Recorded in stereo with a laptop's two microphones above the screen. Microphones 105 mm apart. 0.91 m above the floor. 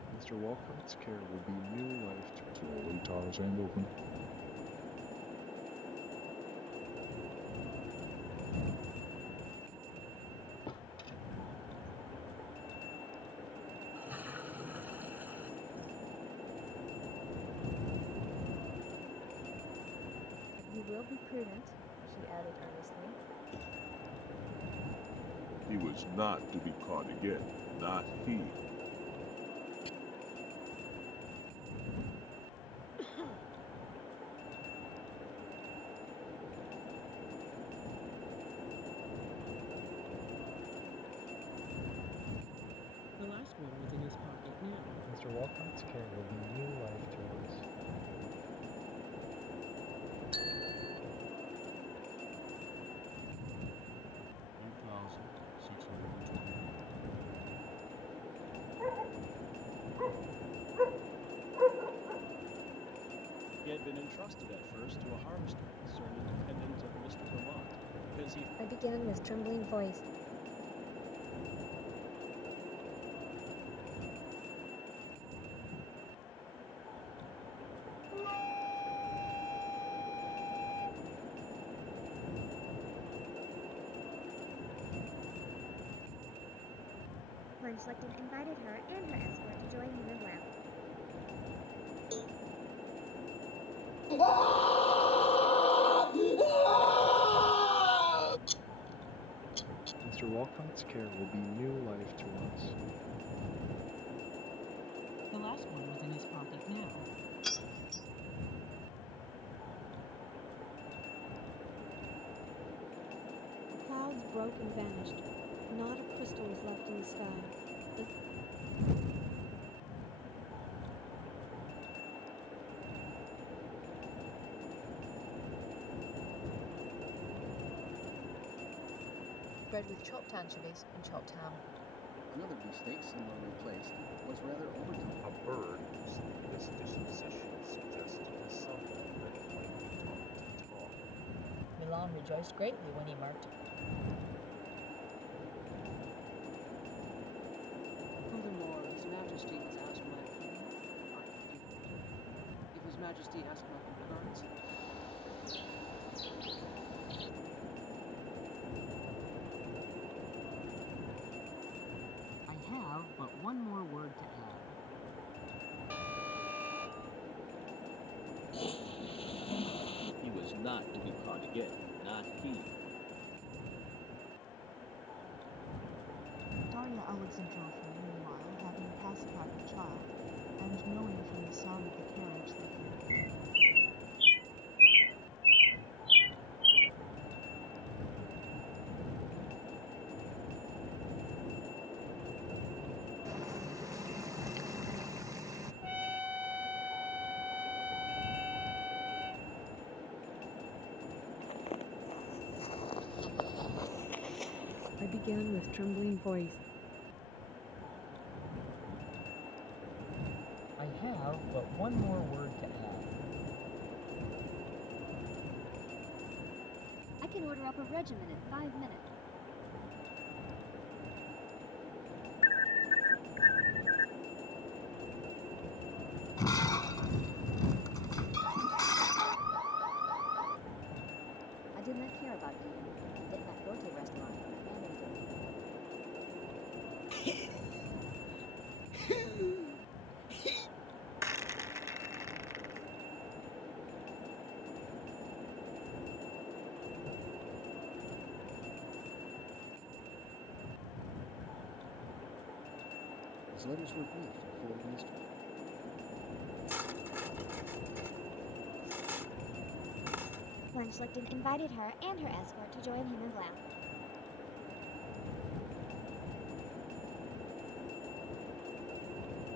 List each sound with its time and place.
0.1 s a man speaking: 10° left (ahead or behind)
2.5 s a man speaking: 50° right (ahead or behind)
10.7 s a drawer: 50° left (ahead or behind)
13.9 s a toilet flushing: 15° right (ahead or behind)
20.6 s a woman speaking: 30° right (ahead or behind)
23.5 s a pop: 80° left
25.7 s a man speaking: 35° right (ahead or behind)
29.9 s chopping: 60° left (ahead or behind)
33.0 s a cough: 10° left (ahead or behind)
43.2 s a woman speaking: 60° right (ahead or behind)
45.1 s a man speaking: 10° left (ahead or behind)
50.3 s a bell: 60° right (ahead or behind)
54.6 s a man speaking: 70° right (ahead or behind)
58.8 s a dog barking: 25° right (ahead or behind)
63.6 s a man speaking: centre (ahead or behind)
68.6 s a woman speaking: 35° left (ahead or behind)
78.1 s a flute: 35° left (ahead or behind)
87.6 s a woman speaking: 20° right (ahead or behind)
92.1 s a cowbell: 60° right (ahead or behind)
94.1 s a scream: 65° left (ahead or behind)
98.5 s scissors: 70° left (ahead or behind)
100.0 s a man speaking: 15° left (ahead or behind)
105.3 s a woman speaking: 55° left (ahead or behind)
107.4 s keys jangling: centre (ahead or behind)
113.7 s a woman speaking: 60° right (ahead or behind)
129.7 s a woman speaking: 35° left (ahead or behind)
132.3 s a man speaking: 45° right (ahead or behind)
135.2 s a man speaking: 25° right (ahead or behind)
141.8 s a man speaking: 80° right
148.3 s a woman speaking: 55° left (ahead or behind)
154.6 s a bird: 60° left (ahead or behind)
162.5 s a man speaking: 45° left (ahead or behind)
165.9 s an alarm: 20° right (ahead or behind)
168.5 s a toilet flushing: 65° left (ahead or behind)
170.2 s a man speaking: 65° left (ahead or behind)
176.7 s a woman speaking: 40° right (ahead or behind)
183.1 s a bird: 55° right (ahead or behind)
193.2 s boiling: 30° right (ahead or behind)
195.8 s a trumpet: 15° right (ahead or behind)
201.4 s footsteps: 75° left (ahead or behind); by 204.9 s 30° right (ahead or behind)
205.0 s a woman speaking: 20° left (ahead or behind)
210.8 s a man speaking: 55° left (ahead or behind)
217.2 s a woman speaking: 45° right (ahead or behind)
222.4 s an alarm: 60° left (ahead or behind)
226.4 s breaking glass: 35° left (ahead or behind)
228.4 s an alarm: 40° right (ahead or behind)
231.8 s a woman speaking: 30° left (ahead or behind)
237.1 s a gasp: 70° left (ahead or behind)
241.2 s a rattle: 25° right (ahead or behind)
253.5 s a man speaking: 55° right (ahead or behind)
256.7 s cutlery clinking: 20° right (ahead or behind)
260.7 s a woman speaking: 70° left (ahead or behind)